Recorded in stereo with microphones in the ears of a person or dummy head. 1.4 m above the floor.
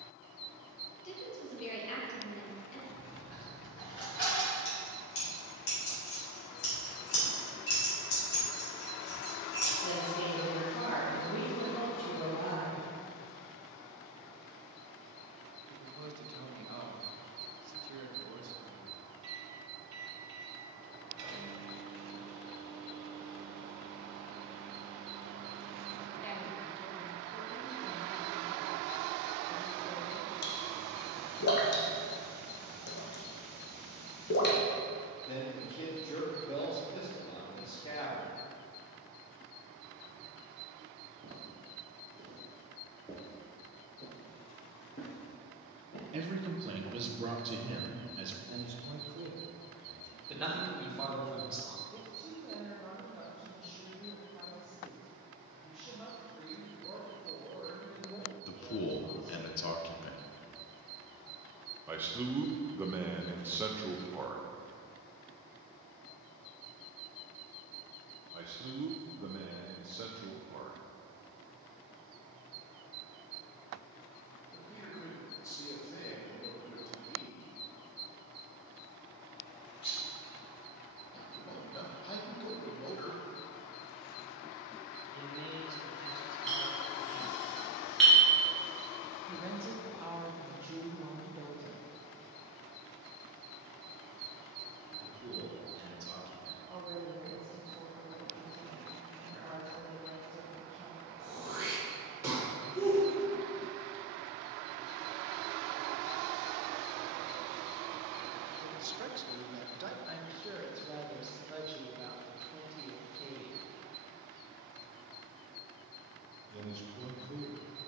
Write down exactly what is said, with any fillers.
Dickens was a very active man, and Then stay in your car and read the book to go by. He proposed to Tony O. Secured a divorce for her. Abby, Jordan, put these romantic novels on the stove. Then the kid jerked Belle's pistol onto the scabbard. Every complaint was brought to him, as that is quite clear. But nothing could be farther from his thought. If two men are not enough to ensure the Italian state, we should not free or poor or even women. The pool and the talking man. I salute the man in Central Park. I salute the man in Central Park. But Peter could see a thing that looked good to me. Now, how you go to the motor? It means we can talk again. He rented a car from a Julie Long building. The pool and the talking man. Already there was some sort of light blinking, and her eyes already glanced over the counter. It strikes me that Di- I'm sure it's rather sludgy about the twentieth page. That is quite clear.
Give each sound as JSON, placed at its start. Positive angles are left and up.
{"t": 1.0, "sound": "a woman speaking", "side_deg": 40, "distance_m": 1.4}
{"t": 2.9, "sound": "a dropped coin", "side_deg": 20, "distance_m": 1.2}
{"t": 4.7, "sound": "keys jangling", "side_deg": 70, "distance_m": 1.7}
{"t": 9.8, "sound": "a woman speaking", "side_deg": 55, "distance_m": 1.6}
{"t": 15.7, "sound": "a man speaking", "side_deg": -85, "distance_m": 0.8}
{"t": 19.2, "sound": "a microwave", "side_deg": -45, "distance_m": 2.0}
{"t": 26.2, "sound": "a woman speaking", "side_deg": 10, "distance_m": 1.0}
{"t": 30.4, "sound": "a pop", "side_deg": 50, "distance_m": 0.7}
{"t": 35.3, "sound": "a man speaking", "side_deg": 25, "distance_m": 1.2}
{"t": 41.2, "sound": "footsteps", "side_deg": -35, "distance_m": 1.7}
{"t": 46.1, "sound": "a man speaking", "side_deg": -35, "distance_m": 0.8}
{"t": 48.5, "sound": "a man speaking", "side_deg": -60, "distance_m": 0.7}
{"t": 50.3, "sound": "a man speaking", "side_deg": -5, "distance_m": 1.4}
{"t": 51.9, "sound": "a woman speaking", "side_deg": -5, "distance_m": 0.9}
{"t": 58.4, "sound": "a man speaking", "side_deg": 75, "distance_m": 0.6}
{"t": 61.9, "sound": "a man speaking", "side_deg": -15, "distance_m": 0.5}
{"t": 68.3, "sound": "a man speaking", "side_deg": -50, "distance_m": 0.5}
{"t": 74.5, "sound": "a man speaking", "side_deg": 15, "distance_m": 1.0}
{"t": 79.8, "sound": "a rattle", "side_deg": 30, "distance_m": 0.8}
{"t": 81.1, "sound": "a man speaking", "side_deg": 25, "distance_m": 1.1}
{"t": 85.1, "sound": "a man speaking", "side_deg": -50, "distance_m": 1.5}
{"t": 86.5, "sound": "a clink", "side_deg": 0, "distance_m": 1.7}
{"t": 89.3, "sound": "a woman speaking", "side_deg": -10, "distance_m": 0.7}
{"t": 95.0, "sound": "a man speaking", "side_deg": -55, "distance_m": 2.0}
{"t": 96.7, "sound": "a woman speaking", "side_deg": -15, "distance_m": 0.8}
{"t": 101.2, "sound": "throat clearing", "side_deg": -15, "distance_m": 1.6}
{"t": 102.8, "sound": "a shout", "side_deg": 10, "distance_m": 0.7}
{"t": 108.6, "sound": "a man speaking", "side_deg": -45, "distance_m": 0.6}
{"t": 110.0, "sound": "a woman speaking", "side_deg": -10, "distance_m": 0.9}
{"t": 116.5, "sound": "a man speaking", "side_deg": -60, "distance_m": 1.7}